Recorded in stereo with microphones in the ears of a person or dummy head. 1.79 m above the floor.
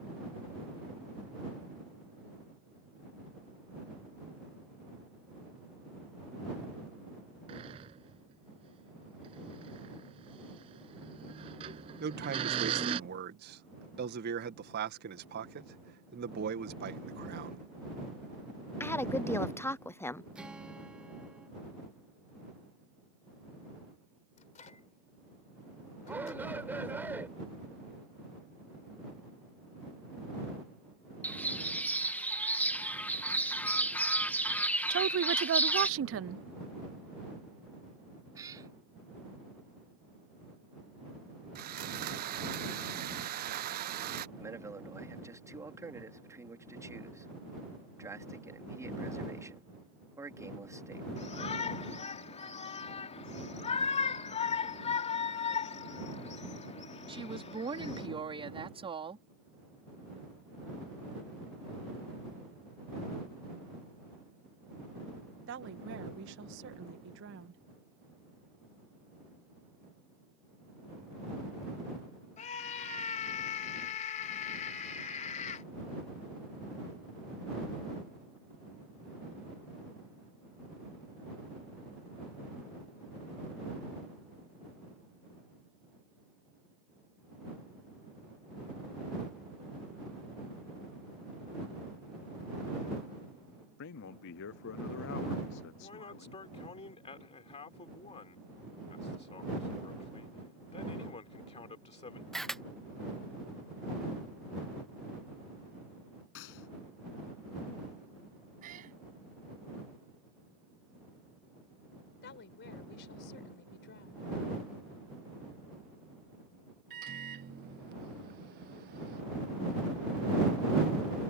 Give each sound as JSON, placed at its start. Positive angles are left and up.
{"t": 7.5, "sound": "a sliding door", "side_deg": -30}
{"t": 12.0, "sound": "a man speaking", "side_deg": -60}
{"t": 18.8, "sound": "a woman speaking", "side_deg": 5}
{"t": 20.4, "sound": "a guitar", "side_deg": 0}
{"t": 24.4, "sound": "a microwave", "side_deg": 45}
{"t": 26.1, "sound": "a shout", "side_deg": -20}
{"t": 31.2, "sound": "a bird", "side_deg": 5}
{"t": 34.9, "sound": "a woman speaking", "side_deg": -70}
{"t": 38.4, "sound": "a cat meowing", "side_deg": -15}
{"t": 41.5, "sound": "sawing", "side_deg": -55}
{"t": 44.4, "sound": "a man speaking", "side_deg": -25}
{"t": 51.2, "sound": "a shout", "side_deg": 30}
{"t": 57.1, "sound": "a woman speaking", "side_deg": -30}
{"t": 65.5, "sound": "a woman speaking", "side_deg": -75}
{"t": 72.4, "sound": "a scream", "side_deg": 45}
{"t": 93.8, "sound": "a man speaking", "side_deg": 55}
{"t": 95.8, "sound": "a man speaking", "side_deg": 25}
{"t": 102.3, "sound": "a camera shutter", "side_deg": 10}
{"t": 106.3, "sound": "a gunshot", "side_deg": 85}
{"t": 108.6, "sound": "a cat meowing", "side_deg": -50}
{"t": 112.2, "sound": "a woman speaking", "side_deg": 70}
{"t": 116.9, "sound": "a microwave", "side_deg": -45}